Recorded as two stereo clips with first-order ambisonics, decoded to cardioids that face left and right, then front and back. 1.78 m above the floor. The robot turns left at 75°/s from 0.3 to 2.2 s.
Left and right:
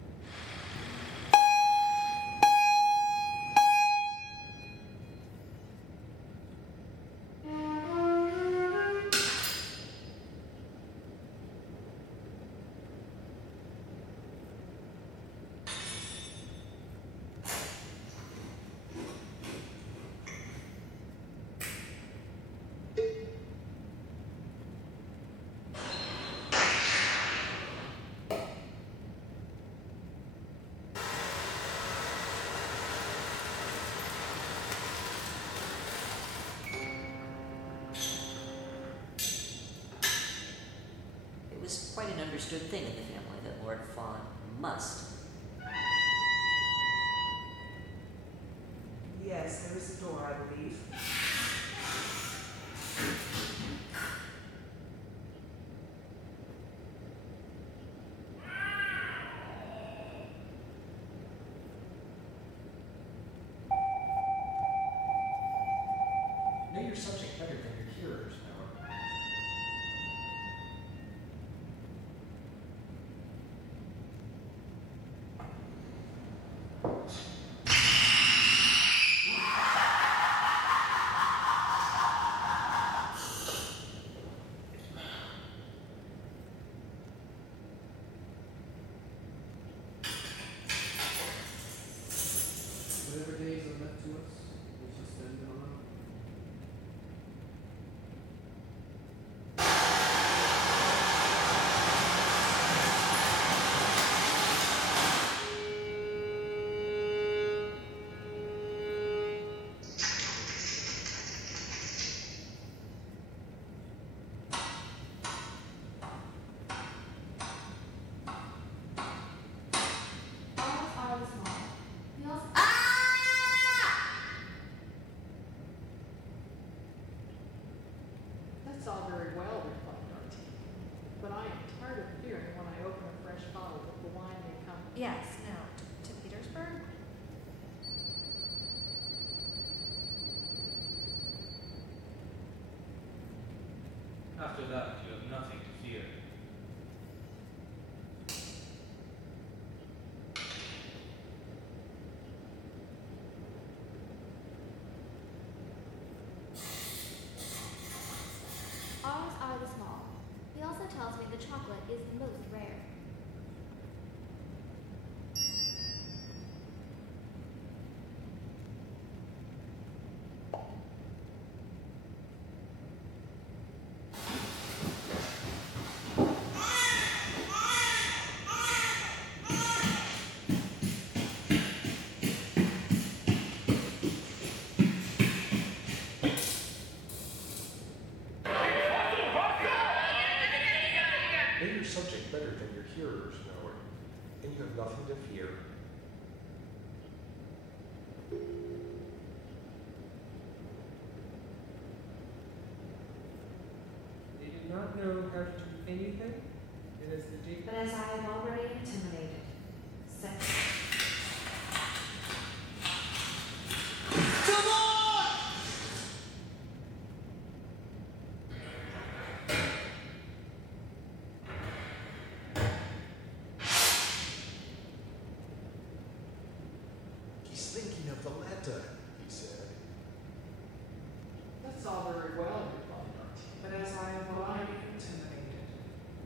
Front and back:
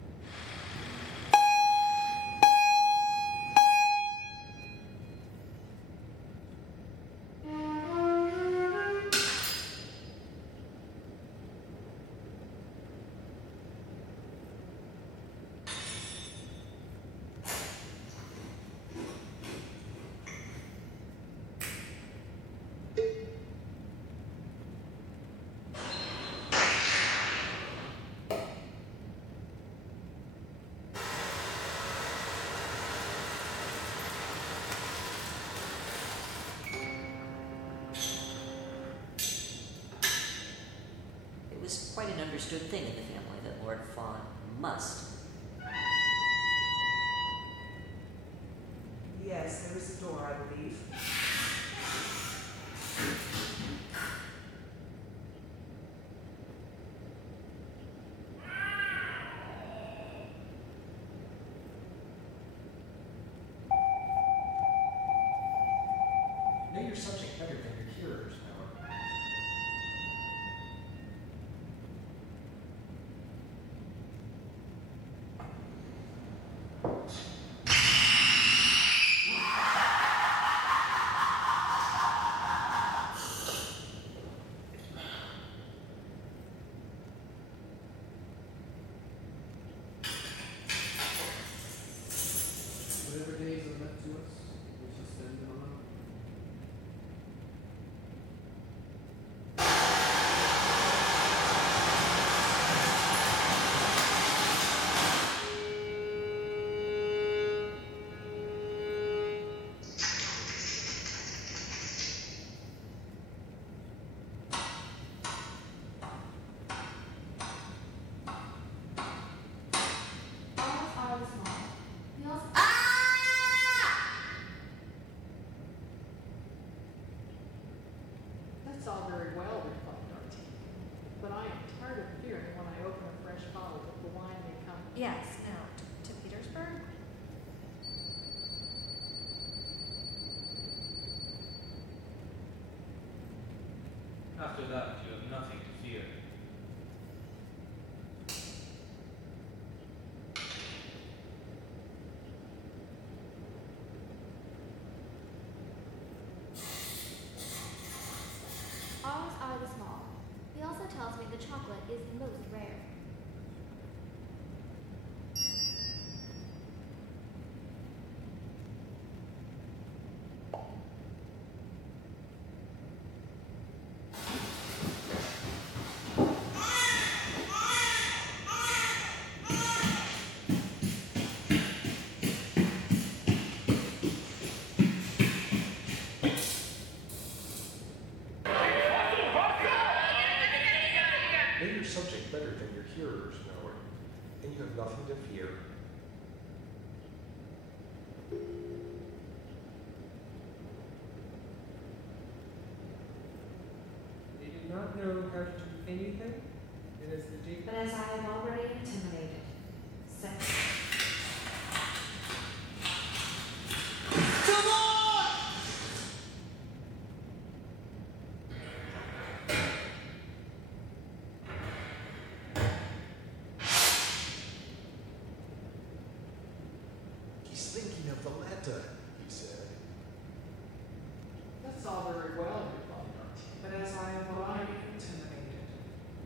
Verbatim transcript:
Quite an understood thing in the family that Lord Fawn must. Yes, there is a door, I believe. Know your subject better than your hearers, Howard. Whatever days are left to us, we shall spend them alone. It's all very well, replied Darty, but I am tired of fearing when I open a fresh bottle that the wine may come. Yes, now, to Petersburg? After that, you have nothing to fear. Ours are the small. He also tells me the chocolate is most rare. Know your subject better than your hearers, Howard, and you have nothing to fear. They do not know how to do anything. It is the deep. But as I have already intimidated, set. Thinking of the letter, he said. That's all very well, replied Darty, but as I have already intimidated,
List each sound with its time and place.
0.8 s a bell: 115° left, 0.5 m; by 3.9 s 5° left, 0.5 m
7.4 s a flute: 55° left, 2.5 m
9.1 s breaking glass: 100° right, 2.5 m
15.7 s cutlery clinking: 90° right, 2.5 m
17.4 s chewing: 50° right, 3 m
21.6 s a finger snap: 155° right, 1.2 m
23.0 s a cowbell: straight behind, 0.7 m
25.7 s a bird: 25° left, 2.5 m
28.3 s a pop: 25° left, 1.1 m
30.9 s crushing: 80° left, 0.8 m
36.6 s a microwave: 145° right, 0.6 m
37.9 s cutlery clinking: 170° left, 1.2 m
41.5 s a man speaking: 160° right, 0.7 m
45.6 s a trumpet: 25° left, 2.5 m
49.1 s a woman speaking: 50° right, 2.5 m
50.9 s a cupboard door: 30° left, 1.6 m
53.9 s a hiss: 20° left, 1.4 m
58.4 s a cat meowing: 170° right, 3 m
63.7 s an alarm: 10° right, 1.5 m
66.7 s a man speaking: 30° left, 1.8 m
68.7 s a trumpet: 135° left, 1.3 m
75.4 s writing: 125° right, 2.5 m
79.2 s laughter: 85° left, 2.5 m
83.1 s a gasp: 155° right, 2.5 m
90.0 s keys jangling: 50° right, 2.5 m
93.1 s a man speaking: 40° right, 0.7 m
99.6 s crushing: 55° right, 1.9 m
105.4 s a violin: 30° left, 0.8 m
109.8 s scissors: 65° right, 0.9 m
114.5 s tapping: 10° right, 0.9 m
120.6 s a woman speaking: straight ahead, 3 m
122.5 s a scream: 130° left, 0.6 m
128.7 s a woman speaking: 25° left, 0.7 m
134.9 s a woman speaking: 20° left, 0.8 m
137.8 s an alarm clock: 45° left, 1.6 m
144.4 s a man speaking: 30° right, 2.5 m
148.3 s a finger snap: 120° right, 1.3 m
150.3 s a dropped coin: 160° right, 1.2 m
156.5 s writing: 20° right, 2.5 m
159.0 s a woman speaking: 110° left, 0.6 m
165.3 s a bell: 90° right, 1.4 m
170.5 s a pop: 110° left, 0.5 m
174.1 s running footsteps: 15° right, 2.5 m; by 177.5 s 55° right, 3.5 m
176.5 s a baby crying: 45° right, 1.6 m
179.5 s running footsteps: 155° left, 2 m; by 186.3 s 40° right, 4 m
186.4 s a hiss: 90° left, 1.3 m
188.4 s a shout: 170° right, 0.6 m
191.6 s a man speaking: 130° right, 1.1 m
198.3 s a ringtone: 45° right, 0.8 m
204.4 s a woman speaking: 90° right, 1.4 m
207.7 s a woman speaking: 40° left, 1.0 m
210.4 s crumpling: 55° left, 1.1 m
214.1 s a shout: 160° right, 2.5 m
218.5 s a cupboard door: 170° right, 1.3 m
223.6 s a whoosh: 165° right, 1.7 m
227.4 s a man speaking: 150° left, 0.9 m
231.6 s a woman speaking: 70° right, 3.5 m
233.6 s a woman speaking: 60° left, 2.5 m